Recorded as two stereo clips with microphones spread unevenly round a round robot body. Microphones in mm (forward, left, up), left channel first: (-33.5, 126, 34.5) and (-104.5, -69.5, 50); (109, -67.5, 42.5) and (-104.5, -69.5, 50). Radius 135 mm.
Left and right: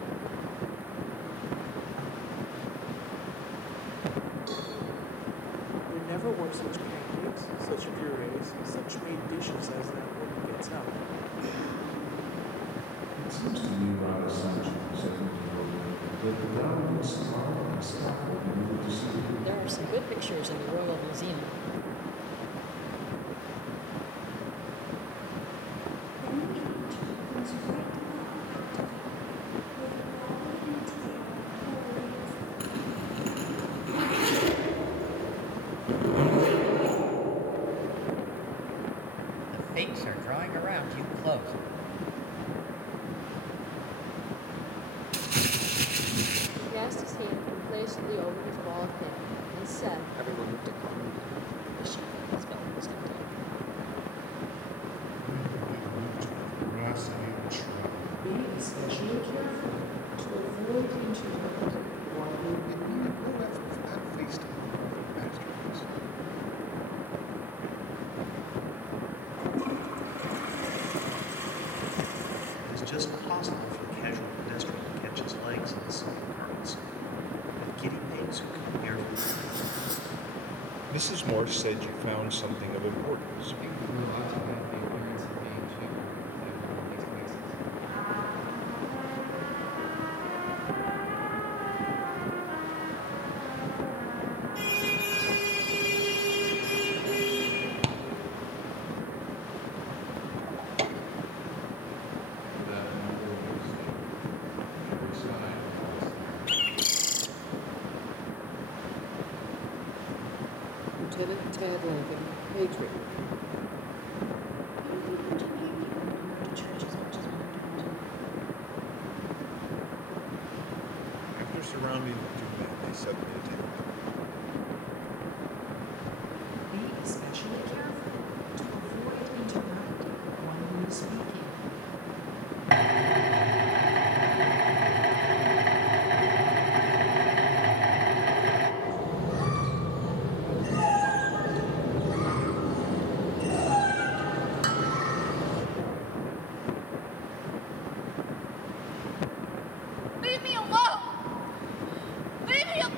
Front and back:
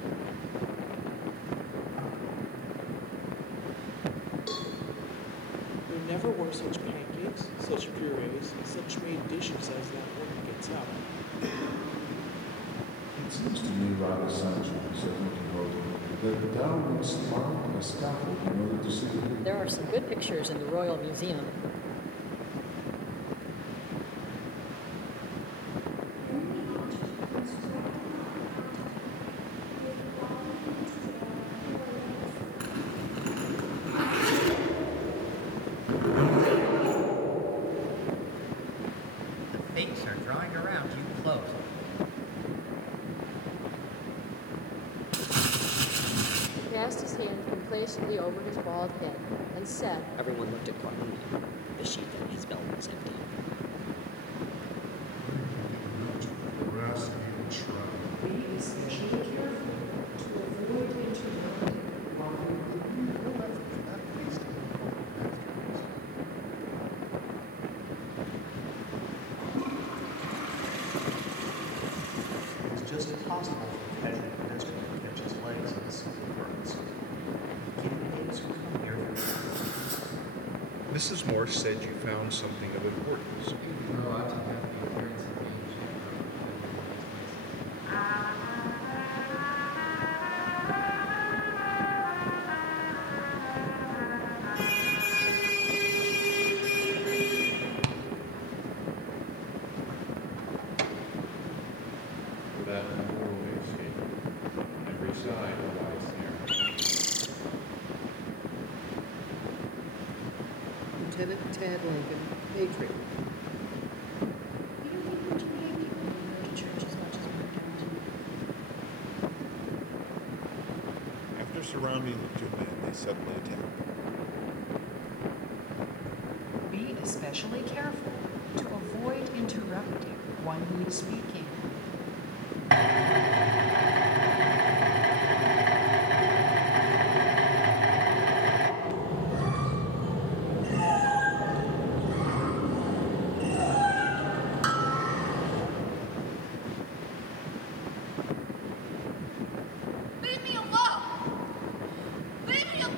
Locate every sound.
2.0 s knocking: 130° right, 2.5 m
4.5 s a cowbell: 85° right, 5.5 m
5.9 s a woman speaking: 10° left, 1.5 m
11.4 s a cough: 95° right, 8.5 m
13.2 s a man speaking: 110° right, 9.5 m
19.4 s a man speaking: 100° right, 1.2 m
26.2 s a woman speaking: 160° left, 7 m
32.6 s a zipper: 175° right, 5.5 m
39.5 s a man speaking: 160° right, 2 m
45.1 s crumpling: 155° right, 1.4 m
46.6 s a woman speaking: 45° right, 1.3 m
50.2 s a man speaking: 40° right, 1.0 m
55.2 s a man speaking: 155° right, 4 m
58.2 s a woman speaking: 175° right, 9 m
62.7 s a man speaking: 105° left, 2.5 m
69.4 s a toilet flushing: 170° left, 4 m
72.7 s a man speaking: 105° left, 3 m
79.2 s writing: straight behind, 6.5 m
80.9 s a man speaking: 165° right, 1.5 m
83.5 s a man speaking: 160° right, 5 m
87.8 s a trumpet: 40° right, 2.5 m
94.5 s a car horn: 140° right, 7.5 m
97.8 s a rattle: 175° right, 0.8 m
102.5 s a man speaking: 100° right, 7.5 m
106.5 s a bird: 80° left, 0.6 m
111.0 s a man speaking: 165° right, 1.1 m
114.8 s a woman speaking: 135° right, 3.5 m
121.4 s a man speaking: 140° right, 1.2 m
125.0 s a whoosh: 130° right, 4.5 m
126.7 s a woman speaking: 95° right, 3 m
132.7 s a drill: 145° right, 1.8 m
138.8 s a squeak: 140° left, 7.5 m
144.6 s dishes clattering: 155° right, 3 m
150.2 s a shout: 165° left, 2.0 m